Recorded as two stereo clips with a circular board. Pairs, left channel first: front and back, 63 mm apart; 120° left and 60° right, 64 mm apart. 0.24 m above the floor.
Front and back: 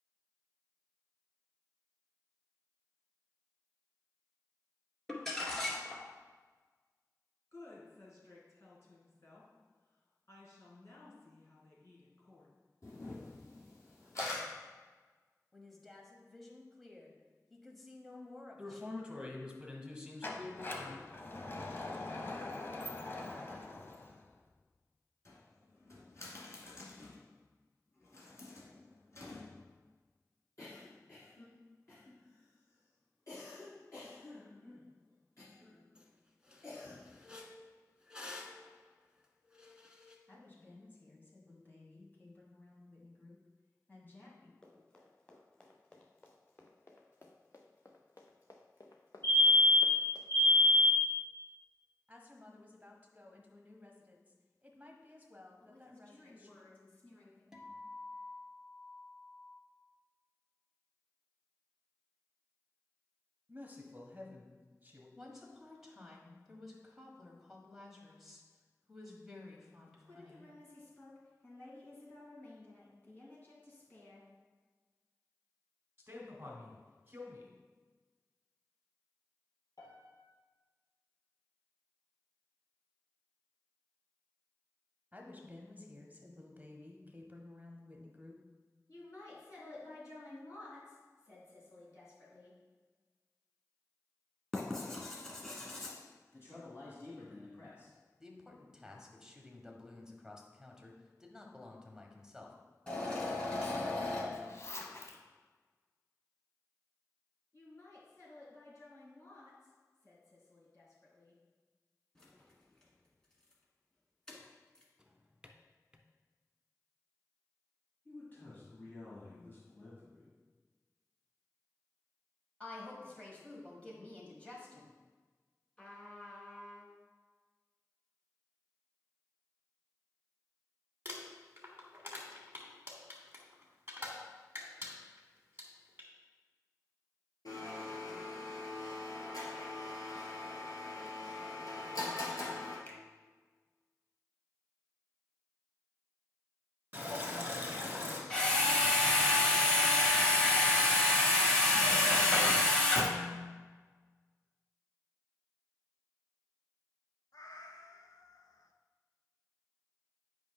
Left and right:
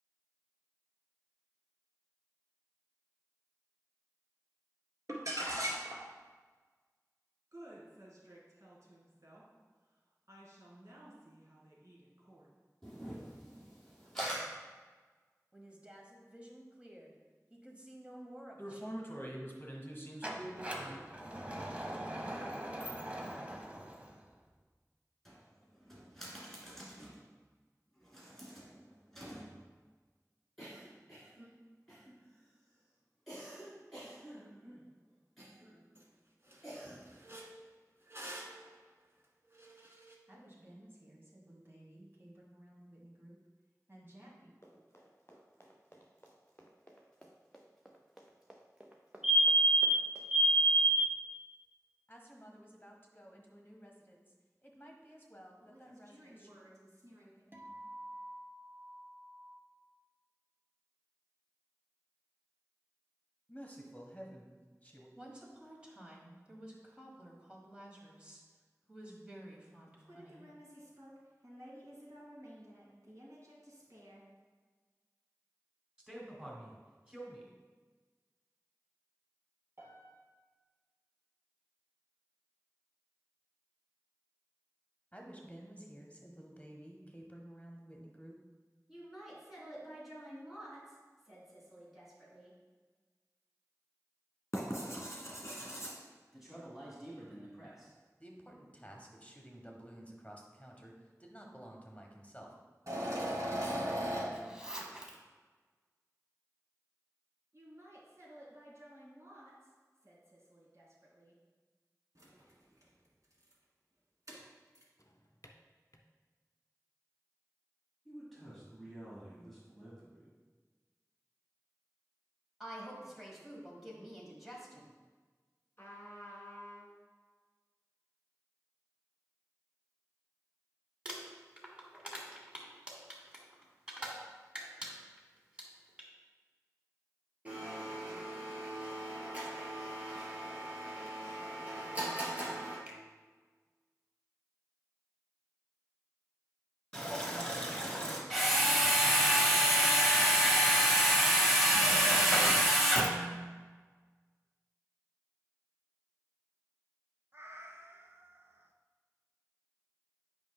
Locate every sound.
5.1 s crumpling: 85° right, 1.8 m
7.5 s a woman speaking: 35° right, 2.5 m
12.8 s a camera shutter: 40° left, 3 m
15.5 s a woman speaking: 85° right, 1.1 m
18.6 s a man speaking: 110° left, 1.4 m
20.2 s a sliding door: 10° right, 0.8 m
25.2 s a cupboard door: 35° left, 2 m
30.6 s a cough: 35° left, 3.5 m
36.0 s a squeak: 105° right, 1.0 m
40.3 s a woman speaking: 35° right, 2 m
44.6 s running footsteps: 70° left, 2.5 m; by 50.2 s 20° right, 1.5 m
49.2 s a fire alarm: 10° left, 3.5 m
52.1 s a woman speaking: 135° left, 1.1 m
55.6 s a woman speaking: 55° right, 2.5 m
57.5 s a guitar: 100° right, 0.9 m
63.5 s a man speaking: 155° left, 1.1 m
65.2 s a woman speaking: 105° right, 1.3 m
69.9 s a woman speaking: 50° right, 2 m
76.0 s a man speaking: 135° right, 2.0 m
79.8 s a piano: 10° right, 2.5 m
85.1 s a woman speaking: 155° left, 1.0 m
88.9 s a woman speaking: 25° left, 3 m
94.5 s writing: 75° left, 1.9 m
96.3 s a man speaking: 25° left, 1.8 m
98.2 s a man speaking: 115° left, 0.9 m
102.9 s a drill: 70° right, 3 m
104.3 s a zipper: 15° left, 1.0 m
107.5 s a woman speaking: 30° right, 3 m
112.2 s keys jangling: 75° right, 1.8 m
115.0 s a drawer: 105° left, 0.7 m
118.0 s a man speaking: 30° left, 2.0 m
122.6 s a woman speaking: 30° left, 1.4 m
125.8 s a trumpet: 65° left, 1.5 m
131.1 s crumpling: 135° right, 1.5 m
137.4 s a blender: 5° left, 2 m
142.9 s a finger snap: 15° right, 1.0 m
146.9 s dripping: straight behind, 1.7 m
148.3 s a drill: 30° left, 1.5 m
152.9 s a clunk: 155° right, 0.6 m
157.3 s a cat meowing: 10° right, 0.6 m